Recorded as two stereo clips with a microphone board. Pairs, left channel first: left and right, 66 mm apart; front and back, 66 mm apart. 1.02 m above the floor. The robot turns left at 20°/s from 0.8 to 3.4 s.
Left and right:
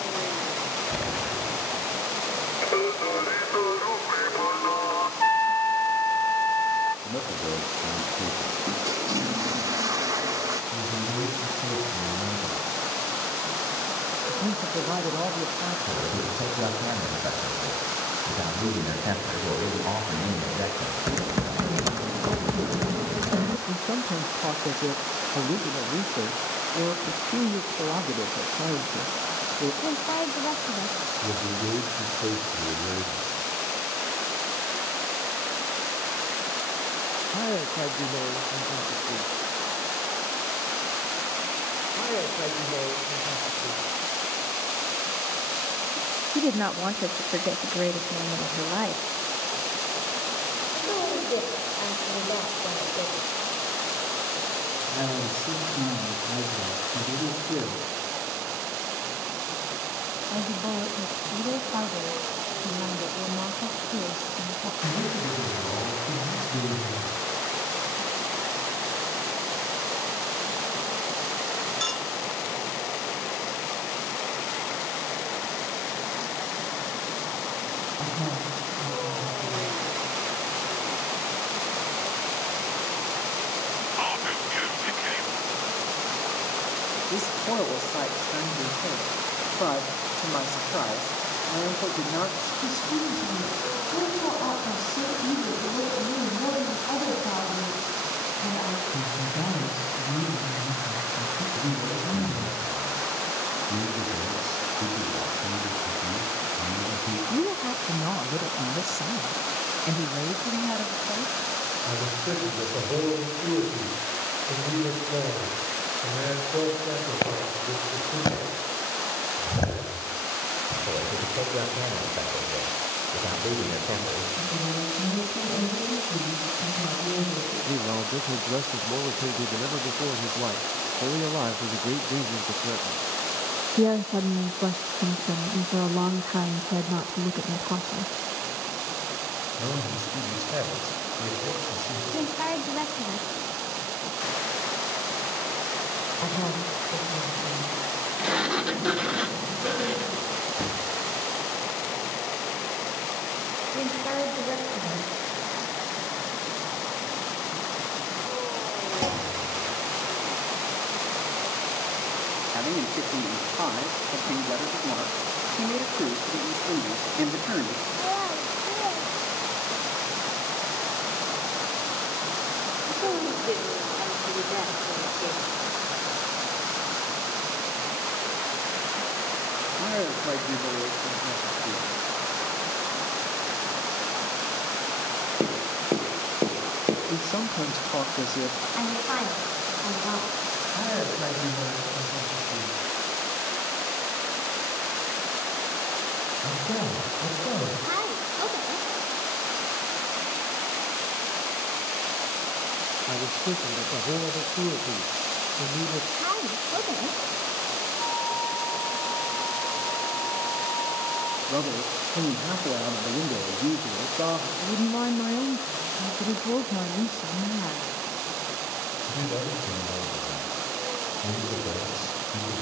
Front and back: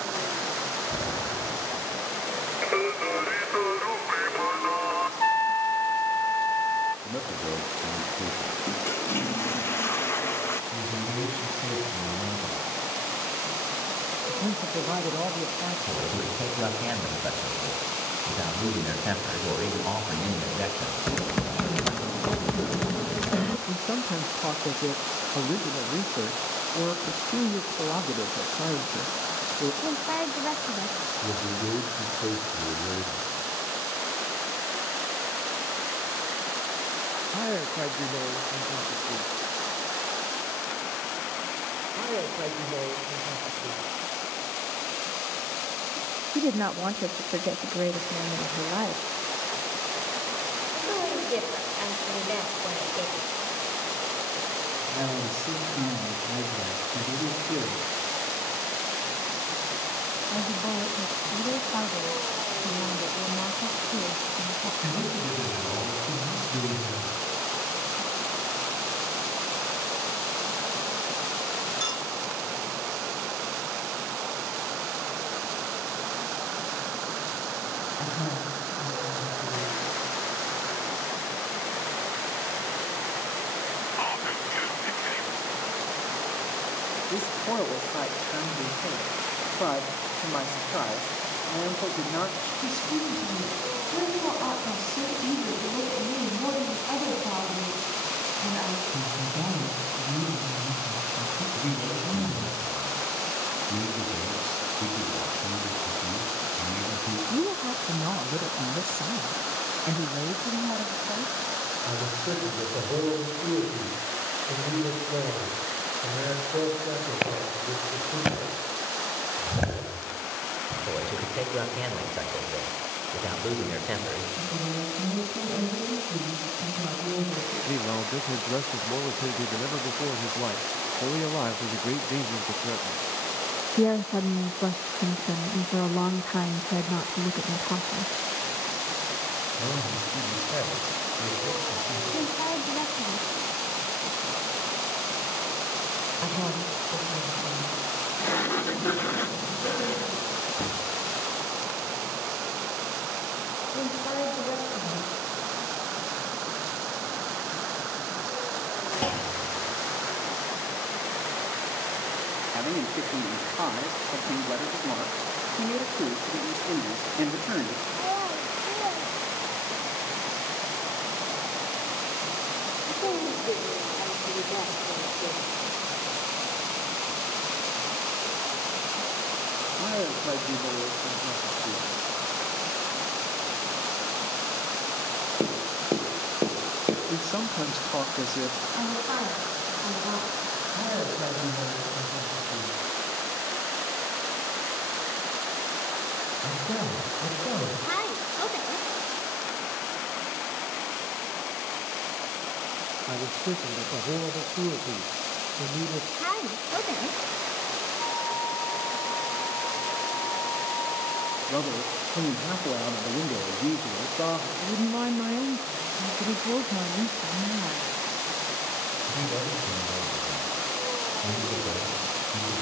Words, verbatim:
Once you've provided all the attachments, you will take left-hand respectively, without moving their tempers or even offering any objections. We sometimes talk as if original research were a peculiar prerogative of scientists. Inspired the rest of us. With the wage and safety of labor. Higher tribunal intensity. Higher tribunal intensity. She did not want us to forget the greatest moment of her life. Totally different after we left when it didn't. I will sit down like that to get it through. As the bullet hit Peter's elbow, he landed Remark's face in the This horrible sight turned me pale, but, to my surprise, my uncle did not. He screamed to me, "Wherefore art thou so eager to look at me more than the other fathers?" And I confided, reading my uncle, and took the way home. Leave the beds, did the washing, the cooking, and everything. You will have to gnaw a little on this side. And he laid getting out of the coach? I was stricken with the horrible cruelty, the needless slaughter, the mad self-sacrifice which the Christians. Boys, you could take rough handling such as this, without losing their tempers. Meanwhile, Dick had dressed with more rapidity than ever before in his life, fully alive to the great dangers that threatened. Pierre suddenly flushed crimson and for a long time cared not to look at Natasha. Knowing his studious habits, he had hoped to see her. He inspired the rest of us. I have, with my defense. He inspired the rest of us. Having in fifteen eighty-five obtained letters of marque, he made a cruise to the East Indies and returned. Oh, dear. I thought his business answered best when it didn't. Higher tribunal intensity. We sometimes talk as if I will find it. I will. Higher tribunal intensity. Let's go. Let's go. Hi, go there. I was stricken with the horrible cruelty, the needless. Hi, go there. Brother, hanging halfway out of the window as usual, saw. I wouldn't mind my uncle, but it drove my nieces mad. Did everything around the house. Made the beds, did the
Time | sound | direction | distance
0.9 | an explosion | straight ahead | 7.5 m
2.6 | singing | 110° left | 1.7 m
5.2 | a trumpet | 40° left | 0.5 m
7.0 | a man speaking | 70° left | 1.6 m
8.7 | a toilet flushing | 55° right | 0.5 m
10.7 | a man speaking | 65° right | 6 m
14.3 | a man speaking | 135° right | 1.7 m
15.9 | a man speaking | 105° right | 6.5 m
21.1 | typing on a keyboard | 80° right | 1.2 m
23.7 | a man speaking | 85° right | 1.1 m
29.8 | a woman speaking | 95° left | 0.9 m
31.2 | a man speaking | 80° right | 2 m
37.3 | a man speaking | 95° left | 0.7 m
42.0 | a man speaking | 140° left | 4 m
46.4 | a woman speaking | 150° right | 1.2 m
50.8 | a woman speaking | 105° left | 4.5 m
54.9 | a man speaking | 135° right | 3 m
60.3 | a woman speaking | 65° right | 2 m
64.8 | a man speaking | 90° left | 8.5 m
71.8 | a clink | 5° left | 1.2 m
78.0 | a woman speaking | 5° left | 6.5 m
84.0 | whispering | 25° right | 0.6 m
87.1 | a man speaking | 55° left | 2.5 m
92.6 | a woman speaking | 80° left | 8 m
98.9 | a woman speaking | 125° left | 6.5 m
101.5 | a man speaking | 70° right | 7.5 m
107.3 | a woman speaking | 175° right | 0.7 m
110.5 | a woman speaking | straight behind | 2 m
111.8 | a man speaking | 150° right | 5 m
117.2 | a clap | 100° left | 4.5 m
120.9 | a man speaking | 95° right | 4.5 m
124.4 | a woman speaking | 120° left | 7 m
127.7 | a man speaking | 60° right | 0.6 m
133.8 | a woman speaking | 65° right | 0.7 m
139.6 | a man speaking | 50° right | 4 m
142.1 | a woman speaking | straight ahead | 1.6 m
146.2 | a woman speaking | 95° left | 3.5 m
148.2 | a sliding door | 25° right | 0.8 m
153.7 | a woman speaking | 25° left | 4 m
159.0 | a clunk | 65° right | 2.5 m
162.5 | a man speaking | 135° right | 2 m
167.9 | a child speaking | 175° right | 0.7 m
172.9 | a woman speaking | 35° right | 4 m
179.8 | a man speaking | 145° right | 2.5 m
185.4 | tapping | 135° right | 3.5 m
187.1 | a man speaking | 85° left | 1.5 m
188.8 | a woman speaking | 175° left | 9.5 m
190.8 | a man speaking | 170° right | 6.5 m
196.4 | a man speaking | 50° left | 5.5 m
197.9 | a woman speaking | 65° right | 3.5 m
203.1 | a man speaking | 155° right | 1.2 m
206.2 | a woman speaking | 75° right | 1.2 m
208.0 | a flute | 40° left | 4.5 m
211.5 | a man speaking | 65° right | 1.6 m
214.6 | a woman speaking | 125° left | 1.4 m
219.1 | a man speaking | 65° left | 4.5 m